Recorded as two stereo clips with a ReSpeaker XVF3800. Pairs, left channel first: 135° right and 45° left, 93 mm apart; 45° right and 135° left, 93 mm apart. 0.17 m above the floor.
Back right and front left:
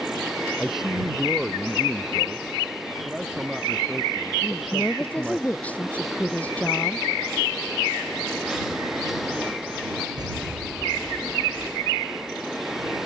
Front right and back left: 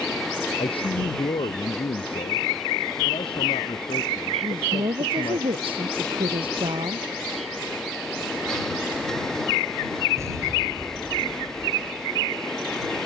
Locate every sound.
0.6 s a man speaking: 40° right
4.4 s a woman speaking: 150° left
10.2 s an explosion: 80° left